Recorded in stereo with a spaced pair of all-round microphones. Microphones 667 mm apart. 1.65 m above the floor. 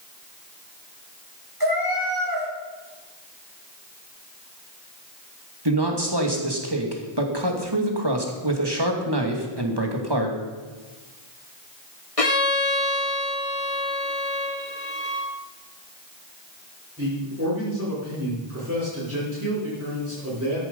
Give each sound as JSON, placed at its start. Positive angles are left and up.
{"t": 1.6, "sound": "a cat meowing", "side_deg": -30, "distance_m": 5.5}
{"t": 5.7, "sound": "a man speaking", "side_deg": -35, "distance_m": 2.5}
{"t": 12.2, "sound": "a violin", "side_deg": 55, "distance_m": 2.0}
{"t": 17.0, "sound": "a man speaking", "side_deg": -20, "distance_m": 6.5}